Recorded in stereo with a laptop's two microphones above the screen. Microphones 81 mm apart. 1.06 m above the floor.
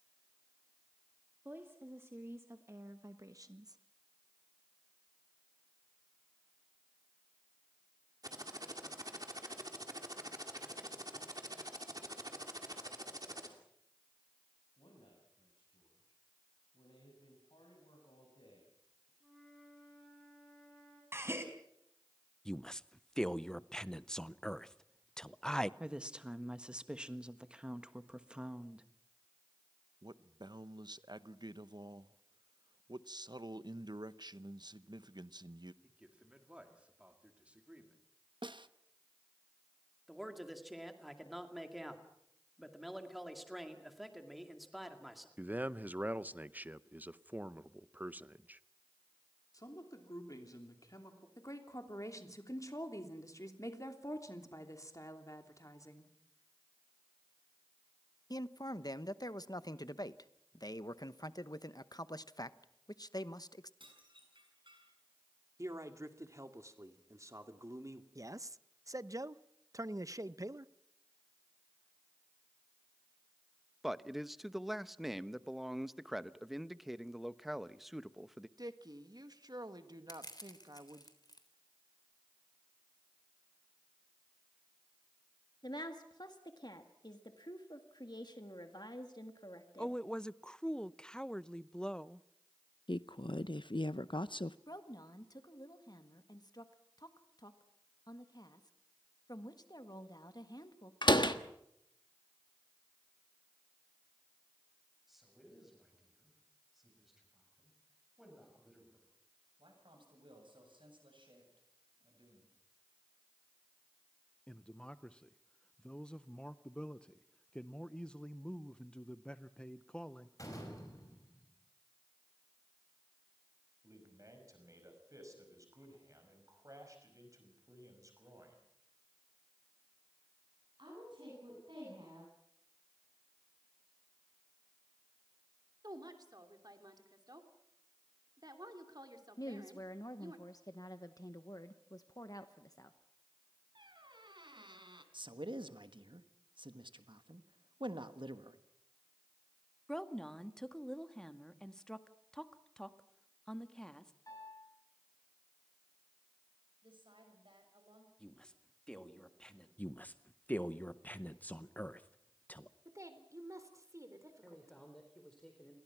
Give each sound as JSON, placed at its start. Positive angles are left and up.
{"t": 1.4, "sound": "a woman speaking", "side_deg": -25, "distance_m": 1.9}
{"t": 8.2, "sound": "typing on a keyboard", "side_deg": -50, "distance_m": 2.5}
{"t": 14.8, "sound": "a man speaking", "side_deg": 80, "distance_m": 6.0}
{"t": 19.2, "sound": "a flute", "side_deg": 0, "distance_m": 10.0}
{"t": 21.1, "sound": "a gasp", "side_deg": -30, "distance_m": 4.0}
{"t": 22.4, "sound": "a woman speaking", "side_deg": 5, "distance_m": 0.6}
{"t": 25.8, "sound": "a woman speaking", "side_deg": -10, "distance_m": 1.4}
{"t": 30.0, "sound": "a man speaking", "side_deg": -60, "distance_m": 0.9}
{"t": 35.8, "sound": "a man speaking", "side_deg": -15, "distance_m": 2.5}
{"t": 38.4, "sound": "a snare drum", "side_deg": -70, "distance_m": 0.9}
{"t": 40.1, "sound": "a man speaking", "side_deg": 0, "distance_m": 2.0}
{"t": 45.4, "sound": "a man speaking", "side_deg": -20, "distance_m": 0.6}
{"t": 49.5, "sound": "a man speaking", "side_deg": 45, "distance_m": 2.5}
{"t": 51.4, "sound": "a woman speaking", "side_deg": 40, "distance_m": 3.0}
{"t": 58.3, "sound": "a man speaking", "side_deg": 50, "distance_m": 1.0}
{"t": 63.8, "sound": "dishes clattering", "side_deg": -85, "distance_m": 7.0}
{"t": 65.6, "sound": "a man speaking", "side_deg": -40, "distance_m": 2.5}
{"t": 68.2, "sound": "a man speaking", "side_deg": -45, "distance_m": 0.5}
{"t": 73.8, "sound": "a man speaking", "side_deg": 0, "distance_m": 1.0}
{"t": 78.6, "sound": "a woman speaking", "side_deg": -55, "distance_m": 1.9}
{"t": 80.1, "sound": "crushing", "side_deg": 55, "distance_m": 3.5}
{"t": 85.6, "sound": "a woman speaking", "side_deg": 55, "distance_m": 1.6}
{"t": 89.8, "sound": "a woman speaking", "side_deg": 10, "distance_m": 0.7}
{"t": 92.9, "sound": "a woman speaking", "side_deg": 75, "distance_m": 0.5}
{"t": 94.7, "sound": "a woman speaking", "side_deg": 50, "distance_m": 1.8}
{"t": 101.0, "sound": "a door slam", "side_deg": 65, "distance_m": 1.3}
{"t": 105.1, "sound": "a man speaking", "side_deg": -5, "distance_m": 8.0}
{"t": 109.6, "sound": "a man speaking", "side_deg": -85, "distance_m": 8.5}
{"t": 114.5, "sound": "a man speaking", "side_deg": 10, "distance_m": 0.5}
{"t": 120.4, "sound": "a door slam", "side_deg": 45, "distance_m": 5.0}
{"t": 123.8, "sound": "a man speaking", "side_deg": -40, "distance_m": 5.5}
{"t": 130.8, "sound": "a woman speaking", "side_deg": -70, "distance_m": 9.5}
{"t": 135.8, "sound": "a woman speaking", "side_deg": -55, "distance_m": 2.5}
{"t": 139.4, "sound": "a woman speaking", "side_deg": 45, "distance_m": 1.1}
{"t": 143.8, "sound": "a squeak", "side_deg": -70, "distance_m": 2.0}
{"t": 145.1, "sound": "a man speaking", "side_deg": -75, "distance_m": 1.3}
{"t": 149.9, "sound": "a woman speaking", "side_deg": 10, "distance_m": 1.8}
{"t": 154.3, "sound": "a piano", "side_deg": 45, "distance_m": 7.0}
{"t": 156.8, "sound": "a woman speaking", "side_deg": -80, "distance_m": 7.0}
{"t": 158.2, "sound": "a woman speaking", "side_deg": 10, "distance_m": 1.6}
{"t": 159.8, "sound": "a woman speaking", "side_deg": 20, "distance_m": 0.5}
{"t": 162.8, "sound": "a woman speaking", "side_deg": -40, "distance_m": 4.5}
{"t": 164.4, "sound": "a man speaking", "side_deg": 10, "distance_m": 4.0}